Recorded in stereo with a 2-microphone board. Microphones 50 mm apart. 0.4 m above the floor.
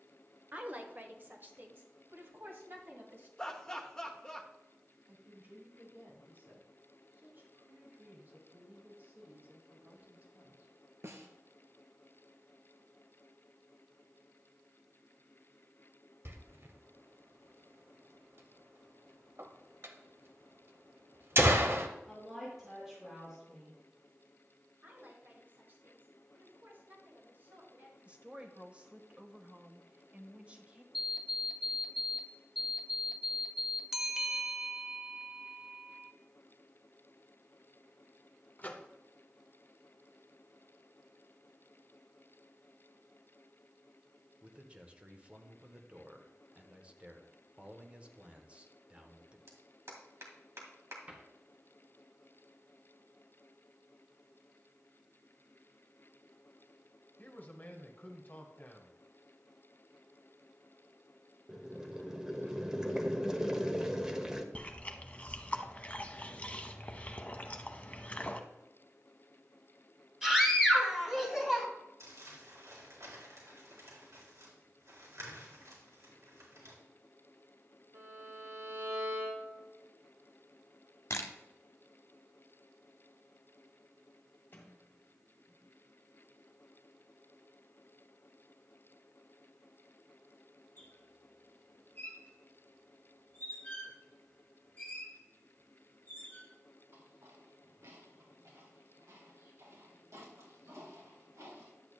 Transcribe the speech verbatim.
I like writing such things, but of course nothing of this. I've been dreaming again, he said. Such queer dreams of beleaguered cities and forgotten towns. A light touch roused me. I like writing such things, but of course nothing of the sort would ever... The story girl slipped over home, and when she came... With a gesture, he flung open the door, and I stared, following his glance down the... Here was a man they couldn't talk down.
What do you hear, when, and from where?
0.5 s a woman speaking: 30° right (ahead or behind), 1.0 m; by 3.3 s 50° right (ahead or behind), 2.5 m
3.4 s laughter: 15° left (ahead or behind), 1.3 m
5.1 s a woman speaking: 45° right (ahead or behind), 3.5 m
11.0 s a snare drum: 65° right (ahead or behind), 1.2 m
16.2 s a door slam: 55° right (ahead or behind), 0.9 m
22.1 s a woman speaking: 10° right (ahead or behind), 4 m
24.8 s a woman speaking: 45° right (ahead or behind), 4 m
28.1 s a woman speaking: 25° right (ahead or behind), 1.2 m
30.9 s an alarm clock: 5° right (ahead or behind), 1.2 m
33.9 s a bell: 10° right (ahead or behind), 0.5 m
38.6 s a microwave: 30° left (ahead or behind), 0.6 m
44.4 s a man speaking: 25° right (ahead or behind), 1.0 m
49.5 s a clap: 65° right (ahead or behind), 1.9 m
51.1 s a cupboard door: 30° right (ahead or behind), 1.7 m
57.2 s a man speaking: 40° left (ahead or behind), 1.4 m
61.5 s boiling: 15° right (ahead or behind), 0.8 m
64.5 s chewing: 25° left (ahead or behind), 0.7 m
70.2 s a scream: 5° right (ahead or behind), 3.5 m
72.0 s crumpling: 75° right (ahead or behind), 3.5 m
77.9 s a violin: 85° right, 2.5 m
81.1 s a camera shutter: 70° left (ahead or behind), 0.8 m
84.5 s a sliding door: 45° left (ahead or behind), 1.6 m
90.8 s a squeak: 40° left (ahead or behind), 1.8 m
96.9 s footsteps: 60° right (ahead or behind), 2.5 m; by 101.7 s 80° right, 6 m